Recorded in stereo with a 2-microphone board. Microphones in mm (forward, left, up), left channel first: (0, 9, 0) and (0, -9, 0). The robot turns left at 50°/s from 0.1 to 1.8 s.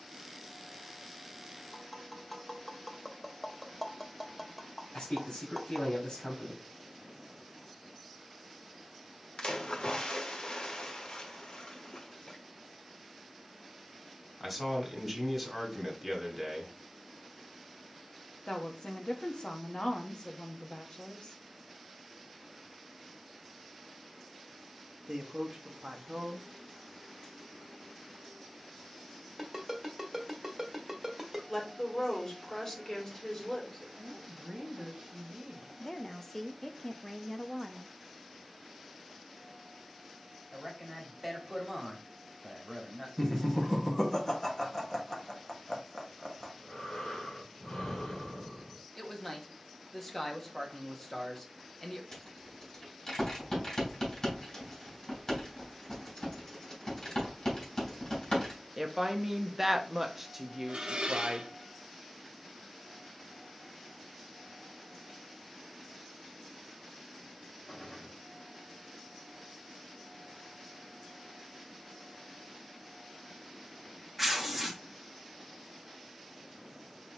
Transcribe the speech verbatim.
I speak the secret feeling of this company. I saw an ingenious argument the other day. Thou wilt sing a different song anon, said one of the bachelors. They approached the plateau. Let the rose press against his lips. Oh, rainbows indeed. There now, see, it can't rain yet a while. I reckon I'd better put 'em on, but I'd rather not. It was night. The sky was sparkling with stars, and the... If I mean that much to you, she cried.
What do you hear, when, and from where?
1.7 s tapping: 5° left (ahead or behind), 0.6 m
4.9 s a man speaking: 70° left (ahead or behind), 2 m
9.4 s a splash: 65° left (ahead or behind), 1.0 m
14.4 s a man speaking: centre (ahead or behind), 1.9 m
18.5 s a woman speaking: 45° left (ahead or behind), 1.0 m
25.1 s a man speaking: 40° right (ahead or behind), 1.0 m
29.4 s a ringtone: 15° right (ahead or behind), 1.3 m
31.5 s a woman speaking: 30° left (ahead or behind), 2.5 m
34.0 s a woman speaking: 40° right (ahead or behind), 1.4 m
35.8 s a woman speaking: 20° left (ahead or behind), 0.5 m
40.5 s a man speaking: centre (ahead or behind), 1.3 m
43.2 s laughter: 25° left (ahead or behind), 1.2 m
46.4 s breathing: 80° left, 1.9 m
49.0 s a man speaking: 20° left (ahead or behind), 1.1 m
52.1 s a rattle: 35° left (ahead or behind), 3.5 m
58.8 s a woman speaking: 20° right (ahead or behind), 0.7 m
60.7 s dishes clattering: 75° right (ahead or behind), 0.8 m
67.7 s a gunshot: 35° left (ahead or behind), 1.7 m
74.2 s tearing paper: 5° right (ahead or behind), 1.2 m